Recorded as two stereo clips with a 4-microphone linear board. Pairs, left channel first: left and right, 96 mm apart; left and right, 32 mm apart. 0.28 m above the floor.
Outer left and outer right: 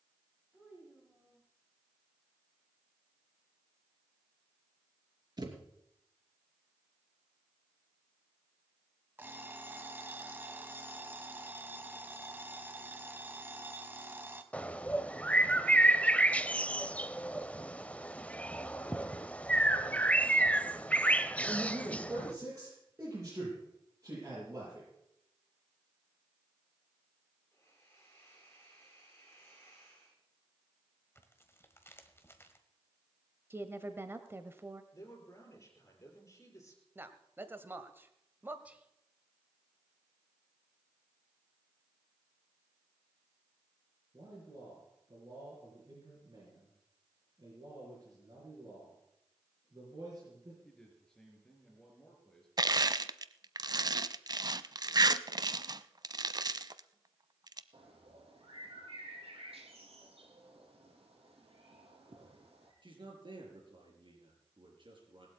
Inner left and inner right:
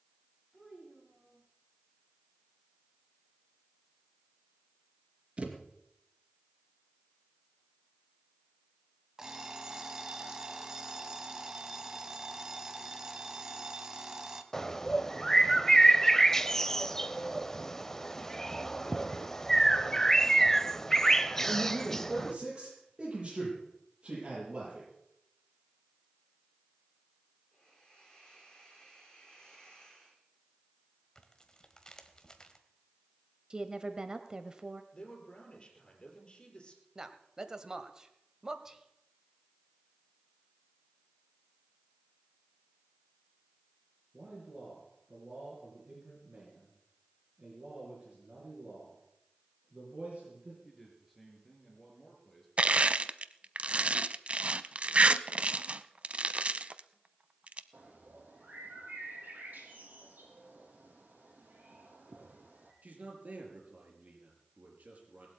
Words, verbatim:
And you're hitting thirty-six, Beacon Street, she added, laughing. She had never been up there before. They were brownish, kind of, and she just... Now, let us march. March! What is law? The law of the ignorant man. A law which is not a law. The voice of this... He did the same thing in one more place. She's not there, replied Lena, who had just run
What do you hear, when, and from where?
0.5 s a child speaking: 20° right (ahead or behind), 6.5 m
5.4 s a thud: 50° right (ahead or behind), 2.5 m
9.2 s an alarm clock: 20° right (ahead or behind), 1.3 m
14.5 s a bird: 15° left (ahead or behind), 0.6 m
21.4 s a man speaking: 25° right (ahead or behind), 8 m
27.5 s a hiss: 25° left (ahead or behind), 6.5 m
31.1 s tearing paper: 25° left (ahead or behind), 1.4 m
33.5 s a woman speaking: 25° right (ahead or behind), 1.0 m
34.9 s a man speaking: 30° left (ahead or behind), 5.5 m
37.0 s a man speaking: 25° right (ahead or behind), 1.3 m
38.6 s whispering: 15° right (ahead or behind), 1.4 m
44.1 s a man speaking: 40° right (ahead or behind), 5.5 m
50.6 s a man speaking: 5° left (ahead or behind), 4 m
52.6 s crushing: 45° right (ahead or behind), 0.6 m
57.7 s a bird: 85° right, 4 m
62.8 s a man speaking: 60° right (ahead or behind), 4.5 m